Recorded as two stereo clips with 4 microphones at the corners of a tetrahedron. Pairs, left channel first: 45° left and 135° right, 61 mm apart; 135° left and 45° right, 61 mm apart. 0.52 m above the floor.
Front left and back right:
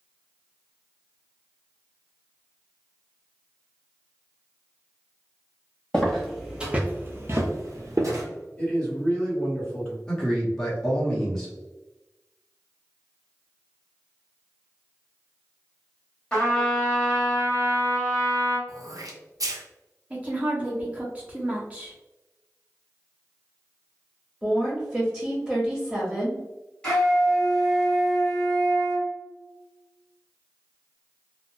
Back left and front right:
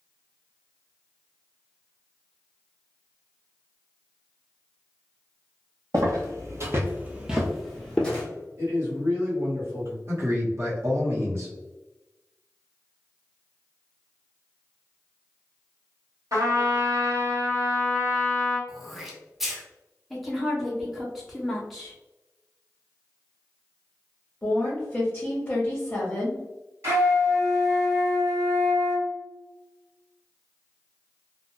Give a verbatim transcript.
It is really wonderful to agree by all means. It can hardly be cooked too much. Born fifteen thirty-seven.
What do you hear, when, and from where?
5.9 s footsteps: 35° right, 0.9 m; by 8.2 s 155° right, 1.1 m
8.6 s a man speaking: 25° right, 1.6 m
10.1 s a man speaking: 35° right, 1.1 m
16.3 s a trumpet: 30° right, 1.5 m
18.7 s throat clearing: 130° right, 0.5 m
20.1 s a woman speaking: 135° right, 0.6 m
24.4 s a woman speaking: 175° left, 1.1 m
26.8 s a flute: 30° right, 1.7 m